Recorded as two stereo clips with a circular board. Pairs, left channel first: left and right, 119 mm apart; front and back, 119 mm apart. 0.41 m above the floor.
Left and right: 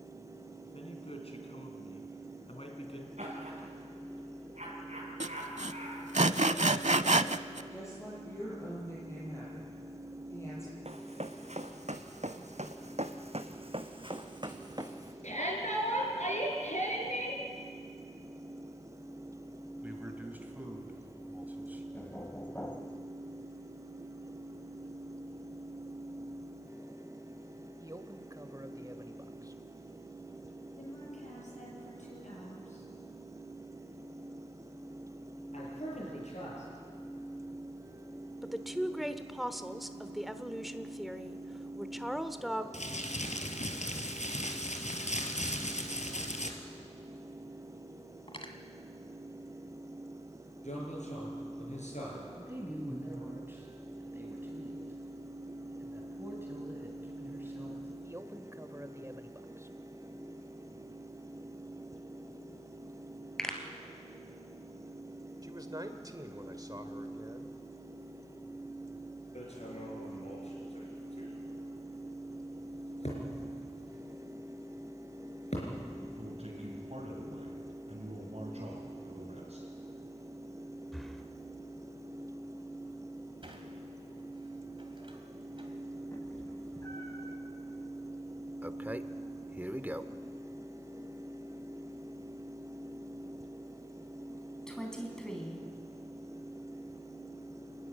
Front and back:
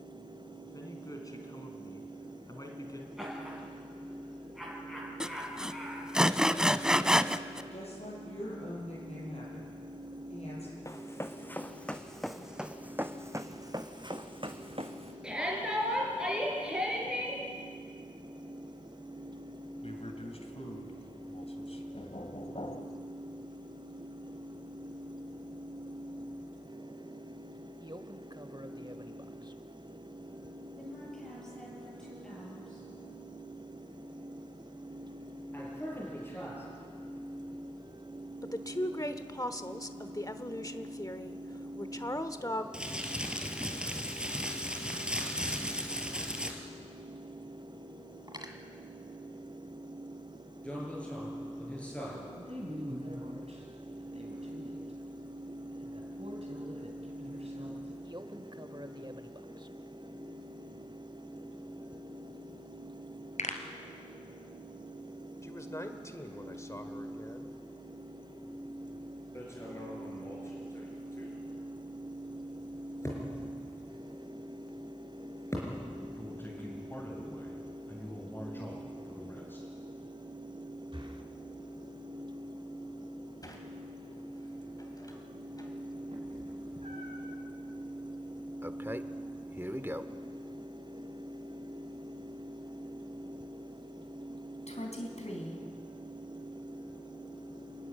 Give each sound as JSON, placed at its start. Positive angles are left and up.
{"t": 0.7, "sound": "a man speaking", "azimuth_deg": 60, "distance_m": 3.0}
{"t": 3.2, "sound": "laughter", "azimuth_deg": -95, "distance_m": 3.0}
{"t": 5.2, "sound": "sawing", "azimuth_deg": -95, "distance_m": 0.6}
{"t": 7.7, "sound": "a woman speaking", "azimuth_deg": 25, "distance_m": 10.0}
{"t": 10.8, "sound": "running footsteps", "azimuth_deg": -65, "distance_m": 1.7}
{"t": 15.2, "sound": "a shout", "azimuth_deg": 95, "distance_m": 6.5}
{"t": 19.8, "sound": "a man speaking", "azimuth_deg": -15, "distance_m": 2.5}
{"t": 21.9, "sound": "knocking", "azimuth_deg": 20, "distance_m": 1.5}
{"t": 27.8, "sound": "a man speaking", "azimuth_deg": -140, "distance_m": 1.4}
{"t": 30.8, "sound": "a woman speaking", "azimuth_deg": 85, "distance_m": 8.5}
{"t": 35.5, "sound": "a man speaking", "azimuth_deg": 70, "distance_m": 7.5}
{"t": 38.4, "sound": "a woman speaking", "azimuth_deg": -5, "distance_m": 1.0}
{"t": 42.7, "sound": "crumpling", "azimuth_deg": 100, "distance_m": 1.9}
{"t": 48.3, "sound": "cutlery clinking", "azimuth_deg": 130, "distance_m": 1.8}
{"t": 50.6, "sound": "a man speaking", "azimuth_deg": 80, "distance_m": 7.5}
{"t": 52.4, "sound": "a man speaking", "azimuth_deg": -160, "distance_m": 3.0}
{"t": 58.0, "sound": "a man speaking", "azimuth_deg": -150, "distance_m": 1.3}
{"t": 63.4, "sound": "a pop", "azimuth_deg": 5, "distance_m": 2.0}
{"t": 65.4, "sound": "a man speaking", "azimuth_deg": -50, "distance_m": 1.6}
{"t": 69.3, "sound": "hammering", "azimuth_deg": 65, "distance_m": 5.0}
{"t": 76.2, "sound": "a man speaking", "azimuth_deg": -70, "distance_m": 3.5}
{"t": 80.9, "sound": "breathing", "azimuth_deg": 175, "distance_m": 1.5}
{"t": 83.4, "sound": "a sliding door", "azimuth_deg": -55, "distance_m": 2.5}
{"t": 86.1, "sound": "a cat meowing", "azimuth_deg": 150, "distance_m": 5.5}
{"t": 88.6, "sound": "a man speaking", "azimuth_deg": -140, "distance_m": 0.8}
{"t": 94.7, "sound": "a woman speaking", "azimuth_deg": 5, "distance_m": 3.5}